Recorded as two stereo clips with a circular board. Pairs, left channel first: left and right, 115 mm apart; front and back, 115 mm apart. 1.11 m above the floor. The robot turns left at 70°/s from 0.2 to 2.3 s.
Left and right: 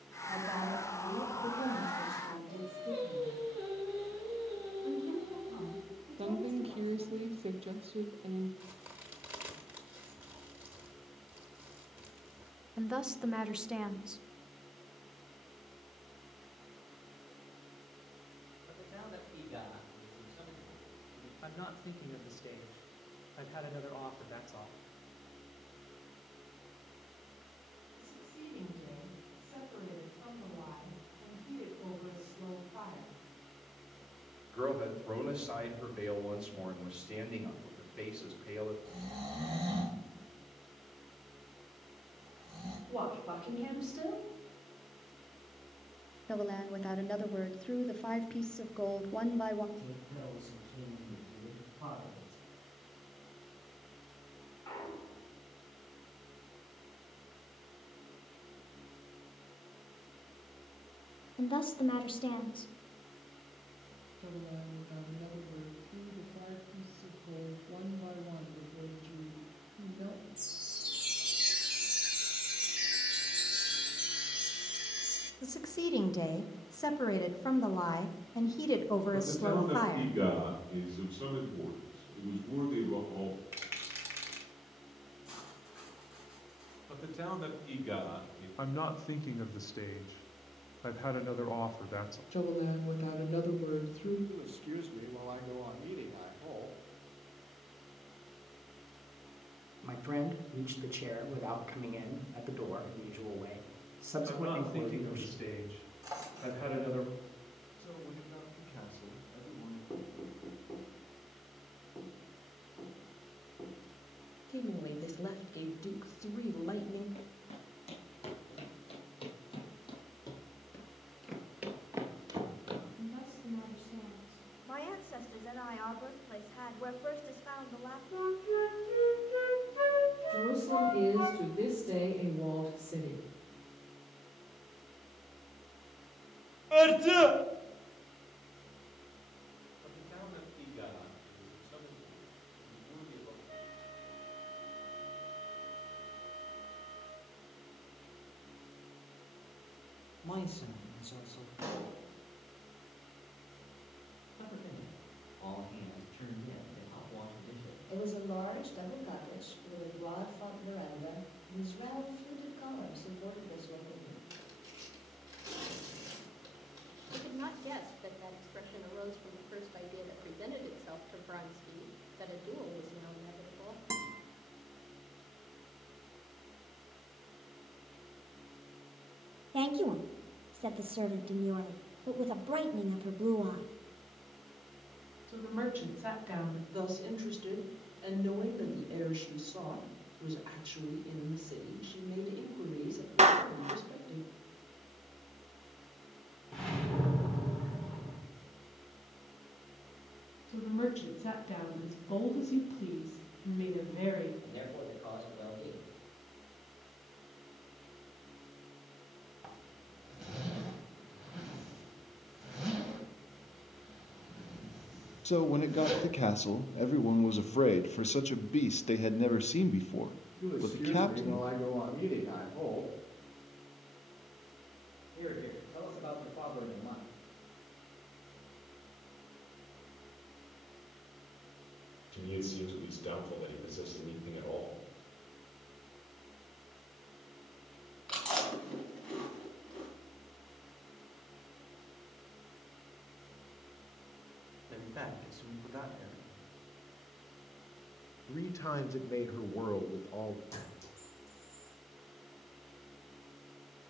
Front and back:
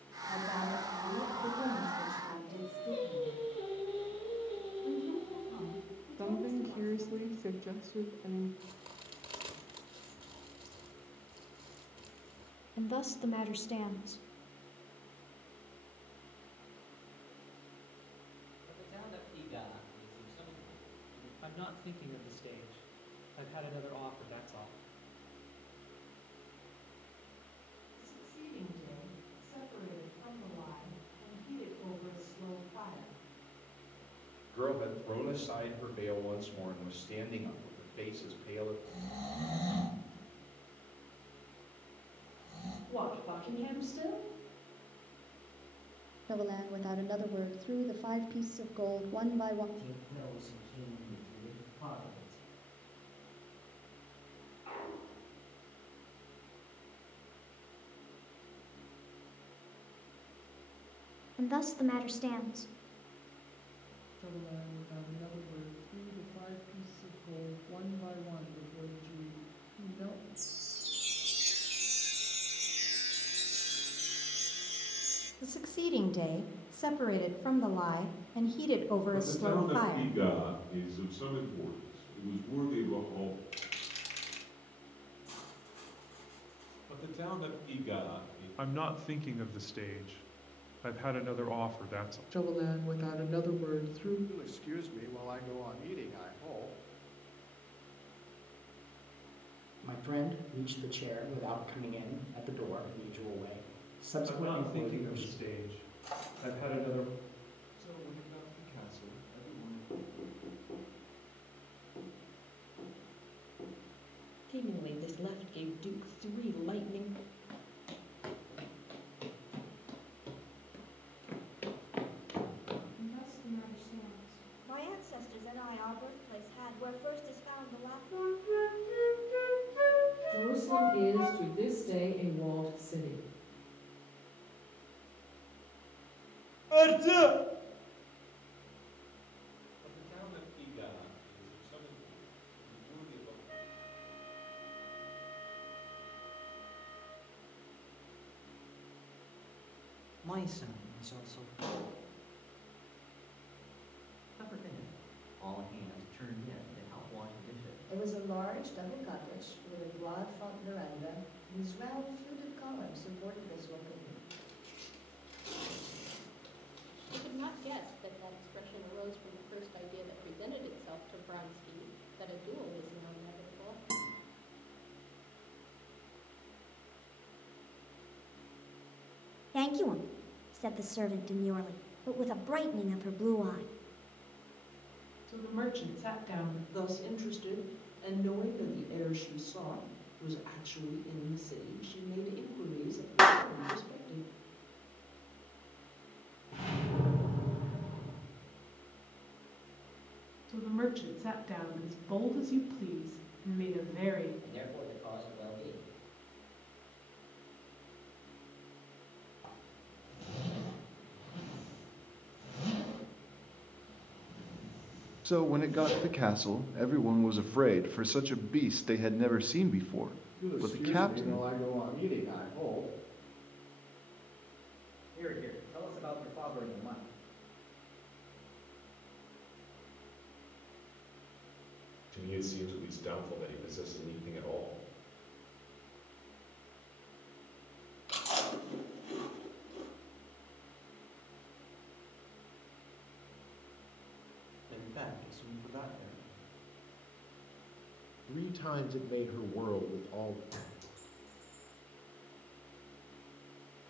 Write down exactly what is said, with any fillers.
about what performances always stick with you. Something curiously suggestive and And thus the matter stands. I'm not thinking of the stage. I've had another offer, that's all. The succeeding day separated from the line and heated over a slow fire. Girl had thrown aside her veil once more and was standing up with her face as pale as... What, Buckingham still? Novaland without another word threw the five pieces of gold one by one. Take those who came with you into Parliament. And thus the matter stands. Novaland without another word threw the five pieces of gold one by one before the Jew, who knelt. The succeeding day separated from the lie and heated over a slow fire. The town of Iga is of some importance. It was worthy of all. But the town of Iga is... I'm not thinking of the stage. I've had another offer, that's all. Novaland without another word through... You excuse me while I go on eating, I hope. My friend reached the chair without coming in at the door the usual way. Subsequent I'm not thinking of the stage. I've had another... So when they got to the castle, everyone... Seemingly this left gave Duke three lightning... And thus the matter stands. My ancestors and I our birthplace had, where first is found the last... Jerusalem is to this day a walled city. But the town of Iga is of some importance. It was worthy of all... My son is also... At the dinner, all hands turned in to help wash dishes. There was a large double gutlet with a broad front veranda whose round fluted columns supported the sloping roof. I could not guess that that expression arose from the first idea that presented itself to Vronsky, that a duel was now inevitable. Thank you, said the servant demurely, but with a brightening of her blue eye. So the merchant sat down, thus interested, and knowing that the heir she sought was actually in the city, she made inquiries at which he respected. So the merchant sat down as bold as you please, and made a very... And therefore the cause well be. So when it got to the castle, everyone was afraid, for such a beast they had never seen before. You but the captain... me while I go on eating, I hope. Here, here, tell us about your father and your mother. To me it seems at least doubtful that he possessed anything at all. In fact, I soon forgot him. Three times it made her whirl with all...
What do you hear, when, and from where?
0.3 s a woman speaking: 175° right, 2 m; by 3.4 s 40° left, 2 m
2.5 s singing: 20° right, 4.5 m
4.8 s a woman speaking: 45° right, 3.5 m
6.2 s a woman speaking: 115° right, 0.6 m
8.6 s a crack: 155° right, 1.0 m
12.8 s a woman speaking: 5° right, 0.5 m
18.7 s a man speaking: 15° right, 3 m
21.4 s a man speaking: 30° left, 0.9 m
27.9 s a woman speaking: 5° right, 3.5 m
34.5 s a man speaking: 5° right, 2 m
38.9 s snoring: 40° right, 3 m
42.9 s a woman speaking: 10° right, 4.5 m
46.3 s a woman speaking: 170° left, 0.6 m
49.8 s a man speaking: 35° right, 4.5 m
54.6 s a clunk: 25° left, 1.9 m
61.4 s a woman speaking: 85° left, 0.8 m
64.2 s a woman speaking: 70° right, 1.6 m
70.4 s a chime: 170° right, 1.0 m
75.4 s a woman speaking: 40° left, 0.8 m
79.1 s a man speaking: 45° right, 3 m
83.5 s a rattle: 20° right, 1.5 m
85.2 s cutlery clinking: 5° right, 4 m
86.9 s a man speaking: straight ahead, 1.7 m
88.6 s a man speaking: 95° left, 0.6 m
92.3 s a woman speaking: 85° left, 1.1 m
94.3 s a man speaking: 95° right, 1.0 m
99.8 s a man speaking: 155° right, 1.3 m
104.3 s a man speaking: 5° left, 4.5 m
106.0 s a drawer: 30° right, 1.7 m
107.8 s a man speaking: 15° left, 1.8 m
109.9 s knocking: 10° left, 2.5 m
114.5 s a woman speaking: 25° left, 1.0 m
117.2 s footsteps: 80° left, 3.5 m; by 122.9 s 75° right, 1.6 m
123.0 s a woman speaking: 20° right, 1.7 m
124.7 s a woman speaking: 20° left, 0.9 m
128.1 s a flute: 45° left, 4 m
130.3 s a woman speaking: 30° right, 2.5 m
136.7 s a scream: 10° right, 0.7 m
139.8 s a man speaking: 15° left, 3 m
143.5 s a flute: 60° right, 1.7 m
150.2 s a man speaking: 85° left, 1.1 m
151.6 s a pop: 25° right, 2.5 m
154.4 s a man speaking: 85° left, 1.3 m
157.9 s a woman speaking: 55° left, 3 m
164.3 s tearing paper: 35° right, 2.5 m
167.1 s a woman speaking: 145° right, 1.1 m
173.9 s a guitar: 150° right, 0.9 m
179.5 s a woman speaking: 95° right, 0.8 m
185.3 s a woman speaking: 15° right, 2.5 m
186.7 s a woman speaking: 45° right, 2 m
193.2 s a clap: 85° right, 0.6 m
196.5 s a whoosh: 5° left, 2 m
200.5 s a woman speaking: 95° left, 1.5 m
204.4 s a man speaking: 30° left, 4 m
209.4 s a zipper: 5° right, 2.0 m
215.2 s a man speaking: 100° left, 0.5 m
220.4 s a man speaking: 30° left, 1.4 m
225.2 s a man speaking: 80° left, 1.8 m
232.1 s a man speaking: 60° left, 3.5 m
238.1 s chewing: 5° left, 2.5 m
244.7 s a man speaking: 145° right, 1.1 m
248.3 s a man speaking: 35° left, 0.7 m
250.5 s a clink: 25° left, 3.5 m